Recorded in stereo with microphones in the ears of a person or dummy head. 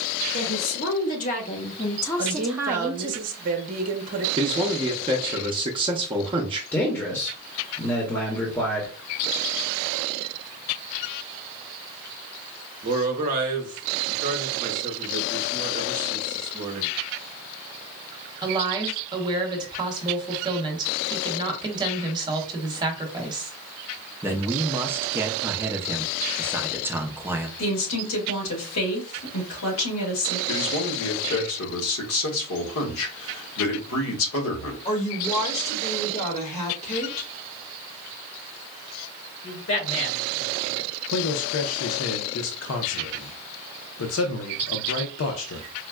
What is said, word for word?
Then he swung the dragon and tossed it high into the... It is one of the effects of a successful hunch. Dangerous, Ned Land replied. Moreover, I have regarded myself as a prisoner ever since this morning. Alive, aware of its possible fulfillment, he could not condemn himself to the sacrifice. Then we must get ahead of him, decided Tom quietly. The instinctive want of faith and clutching at a secret. It is one of the effects of a successful hunch that it breeds other hunch. Are you wise to be without a hat, Kate? You bet, man. Plato scratched his head disconsolately, but suddenly a bright thought struck him.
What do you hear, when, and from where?
0.3 s a woman speaking: 55° left (ahead or behind), 1.3 m; by 3.2 s 30° right (ahead or behind), 0.7 m
2.2 s a woman speaking: 40° right (ahead or behind), 0.8 m
4.4 s a man speaking: 20° right (ahead or behind), 0.5 m
6.7 s a man speaking: 10° left (ahead or behind), 1.0 m
12.8 s a man speaking: 35° right (ahead or behind), 0.8 m
18.4 s a woman speaking: 20° right (ahead or behind), 1.0 m
24.2 s a man speaking: 10° right (ahead or behind), 0.5 m
27.6 s a woman speaking: 80° left, 1.6 m
30.5 s a man speaking: 75° left (ahead or behind), 1.2 m
34.9 s a woman speaking: 40° left (ahead or behind), 1.3 m
39.4 s a man speaking: 70° left (ahead or behind), 1.2 m
41.1 s a man speaking: 75° left (ahead or behind), 0.5 m